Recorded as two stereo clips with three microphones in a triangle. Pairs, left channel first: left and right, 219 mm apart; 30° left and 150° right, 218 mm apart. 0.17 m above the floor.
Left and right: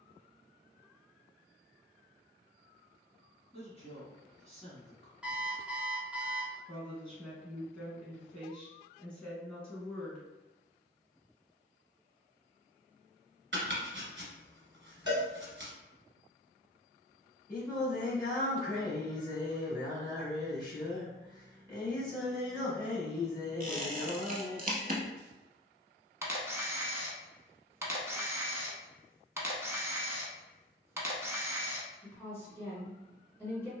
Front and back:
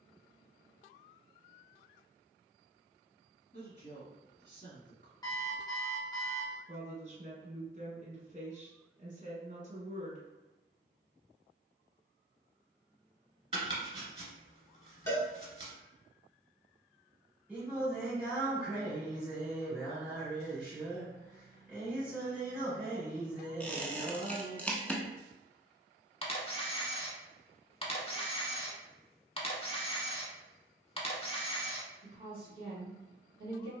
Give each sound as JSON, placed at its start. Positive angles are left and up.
{"t": 3.5, "sound": "a woman speaking", "azimuth_deg": 50, "distance_m": 1.2}
{"t": 5.2, "sound": "an alarm clock", "azimuth_deg": -15, "distance_m": 0.8}
{"t": 6.7, "sound": "a woman speaking", "azimuth_deg": 175, "distance_m": 1.4}
{"t": 13.5, "sound": "chopping", "azimuth_deg": -90, "distance_m": 1.2}
{"t": 15.1, "sound": "a cowbell", "azimuth_deg": 105, "distance_m": 0.9}
{"t": 17.5, "sound": "singing", "azimuth_deg": 135, "distance_m": 1.4}
{"t": 23.6, "sound": "a squeak", "azimuth_deg": -55, "distance_m": 0.5}
{"t": 26.2, "sound": "a camera shutter", "azimuth_deg": -20, "distance_m": 0.5}
{"t": 32.0, "sound": "a woman speaking", "azimuth_deg": 160, "distance_m": 1.4}